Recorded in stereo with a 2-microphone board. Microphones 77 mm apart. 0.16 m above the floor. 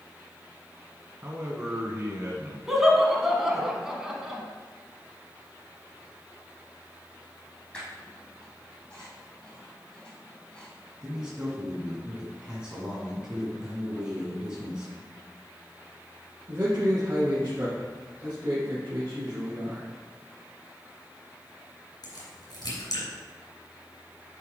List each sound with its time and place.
1.2 s a man speaking: 30° right (ahead or behind), 1.2 m
2.7 s laughter: 5° right (ahead or behind), 1.2 m
7.7 s a squeak: 15° left (ahead or behind), 3.5 m
11.0 s a man speaking: 10° right (ahead or behind), 1.5 m
16.5 s a man speaking: 35° right (ahead or behind), 2.5 m
22.0 s a crack: 60° left (ahead or behind), 3 m